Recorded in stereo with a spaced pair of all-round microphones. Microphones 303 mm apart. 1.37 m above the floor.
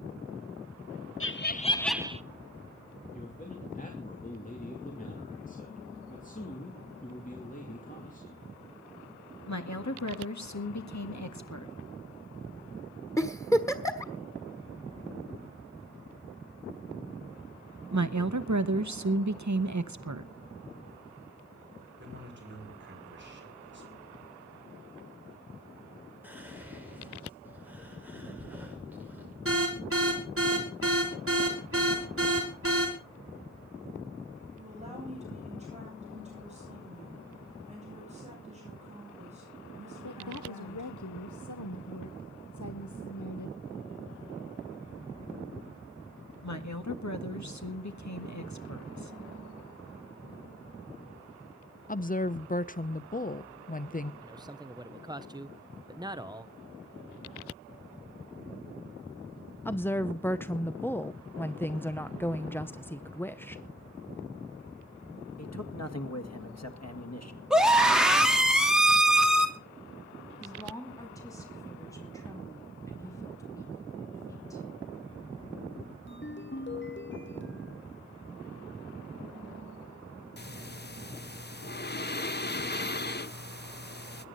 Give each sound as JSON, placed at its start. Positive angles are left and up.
{"t": 1.2, "sound": "laughter", "side_deg": 45, "distance_m": 0.9}
{"t": 3.1, "sound": "a man speaking", "side_deg": 25, "distance_m": 2.5}
{"t": 9.5, "sound": "a woman speaking", "side_deg": 65, "distance_m": 1.9}
{"t": 13.2, "sound": "a giggle", "side_deg": 10, "distance_m": 1.4}
{"t": 17.9, "sound": "a woman speaking", "side_deg": -70, "distance_m": 0.8}
{"t": 22.0, "sound": "a man speaking", "side_deg": -40, "distance_m": 5.5}
{"t": 26.2, "sound": "whispering", "side_deg": -5, "distance_m": 5.0}
{"t": 29.4, "sound": "an alarm", "side_deg": -50, "distance_m": 6.0}
{"t": 34.6, "sound": "a woman speaking", "side_deg": -25, "distance_m": 10.0}
{"t": 40.0, "sound": "a woman speaking", "side_deg": 75, "distance_m": 1.0}
{"t": 46.4, "sound": "a woman speaking", "side_deg": 70, "distance_m": 1.8}
{"t": 51.9, "sound": "a woman speaking", "side_deg": 30, "distance_m": 0.6}
{"t": 54.2, "sound": "a man speaking", "side_deg": -15, "distance_m": 0.7}
{"t": 59.6, "sound": "a woman speaking", "side_deg": 5, "distance_m": 0.7}
{"t": 65.4, "sound": "a man speaking", "side_deg": 60, "distance_m": 1.8}
{"t": 67.5, "sound": "a scream", "side_deg": -5, "distance_m": 2.5}
{"t": 70.4, "sound": "a woman speaking", "side_deg": 10, "distance_m": 3.0}
{"t": 76.1, "sound": "a ringtone", "side_deg": 40, "distance_m": 1.6}
{"t": 80.4, "sound": "breathing", "side_deg": 35, "distance_m": 0.7}